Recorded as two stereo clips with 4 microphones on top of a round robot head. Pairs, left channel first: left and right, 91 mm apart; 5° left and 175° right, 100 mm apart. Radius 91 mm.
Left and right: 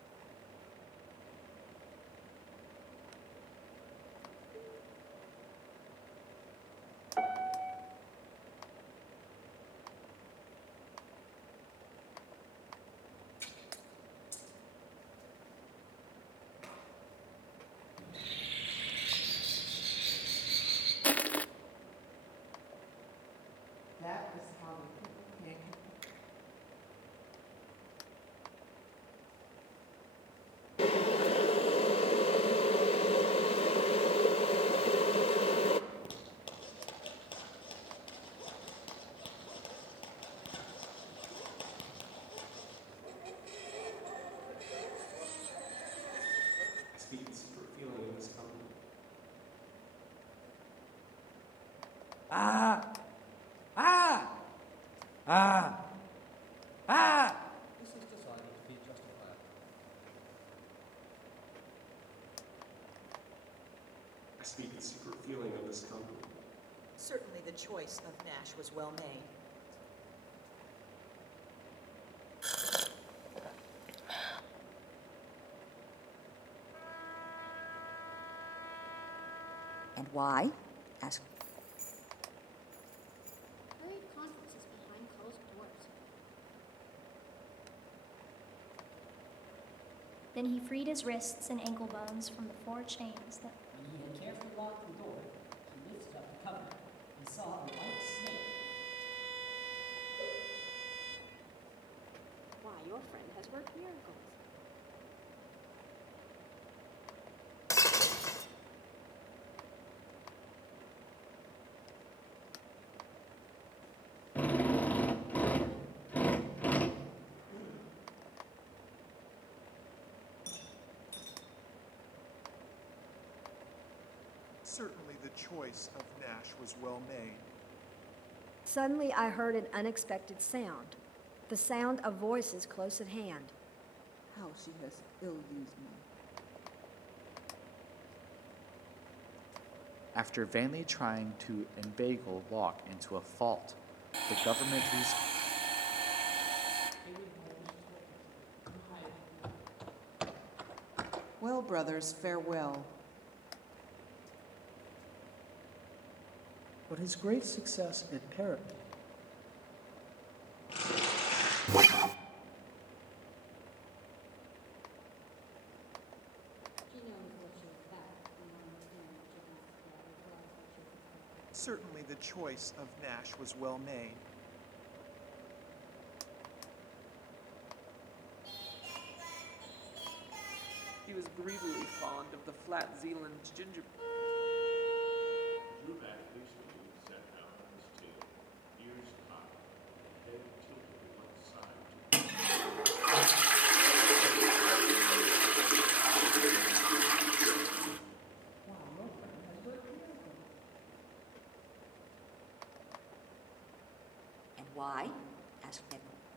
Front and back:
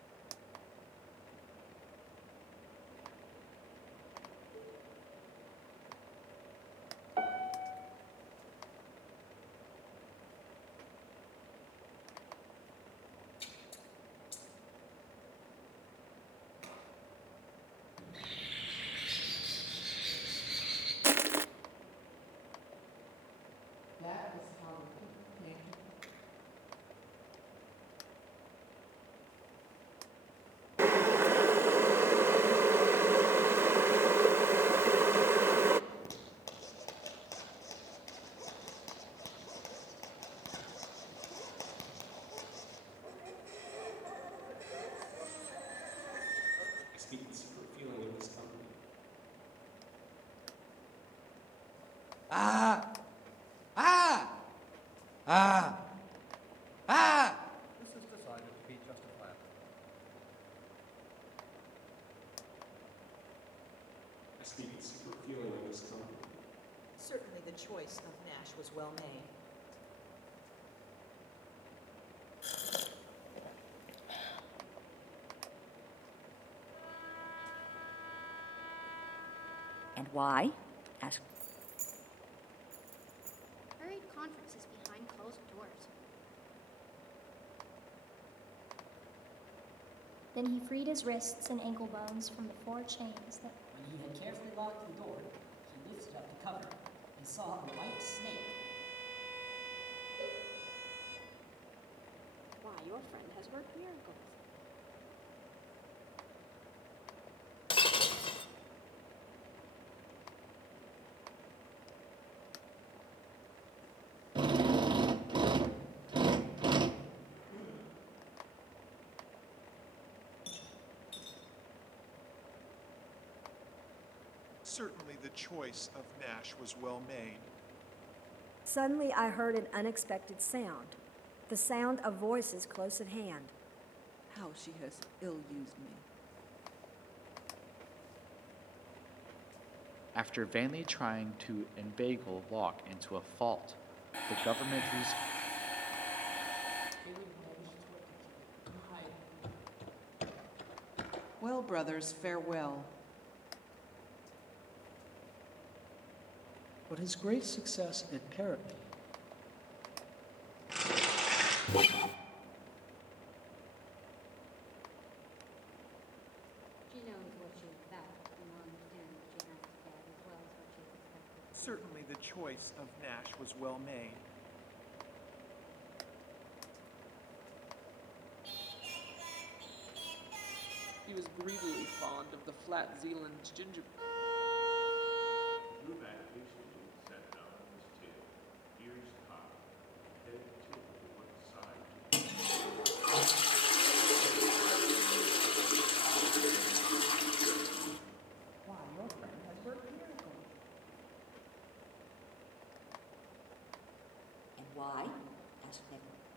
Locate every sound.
4.5 s a cowbell: 15° right, 7 m
7.2 s a piano: 170° right, 2.5 m
13.4 s a splash: 25° left, 3.5 m
16.6 s a crack: straight behind, 5.5 m
18.0 s a bird: 90° right, 4 m
21.0 s crushing: 145° left, 0.5 m
24.0 s a woman speaking: 35° left, 5.5 m
26.0 s a finger snap: 90° right, 3.5 m
30.8 s boiling: 120° left, 0.6 m
35.9 s a zipper: 65° left, 4 m
42.9 s a squeak: 105° right, 2 m
46.9 s a man speaking: 150° right, 7 m
52.3 s a scream: 90° left, 0.9 m
57.8 s a man speaking: 75° left, 3.5 m
64.4 s a man speaking: 40° right, 8 m
67.0 s a man speaking: 45° right, 2 m
72.4 s a gasp: 5° right, 0.6 m
76.7 s a trumpet: 35° left, 4 m
80.0 s a woman speaking: 70° left, 0.7 m
81.3 s keys jangling: 175° right, 5 m
83.8 s a woman speaking: 90° left, 2 m
90.3 s a woman speaking: straight behind, 1.4 m
93.7 s a man speaking: 135° left, 4 m
97.7 s a violin: 105° right, 2.5 m
100.2 s a cowbell: 140° right, 7.5 m
102.6 s a woman speaking: 130° right, 1.4 m
107.7 s breaking glass: 35° left, 1.4 m
114.3 s a drill: 160° left, 0.9 m
117.3 s a cough: 50° left, 8.5 m
120.5 s a rattle: 30° left, 4 m
124.7 s a man speaking: 90° left, 1.2 m
128.7 s a woman speaking: 145° right, 0.7 m
134.3 s a woman speaking: 95° left, 0.9 m
140.2 s a man speaking: 105° right, 0.6 m
144.1 s a blender: 70° right, 1.7 m
147.0 s a woman speaking: 135° left, 5 m
148.7 s running footsteps: 35° left, 1.7 m; by 151.3 s 40° right, 1.6 m
151.4 s a woman speaking: 70° right, 1.1 m
156.9 s a man speaking: 75° right, 1.2 m
158.7 s crumpling: 100° left, 9 m
161.7 s a guitar: 35° right, 0.5 m
166.9 s a woman speaking: 85° left, 2 m
171.5 s a man speaking: 50° right, 0.8 m
178.4 s singing: 150° right, 3.5 m
181.1 s a woman speaking: 145° right, 1.0 m
184.0 s a violin: 135° left, 1.4 m
185.7 s a man speaking: 75° right, 6.5 m
192.1 s a toilet flushing: 15° right, 1.4 m
198.7 s a woman speaking: 125° left, 3.5 m
204.6 s a woman speaking: 5° right, 1.9 m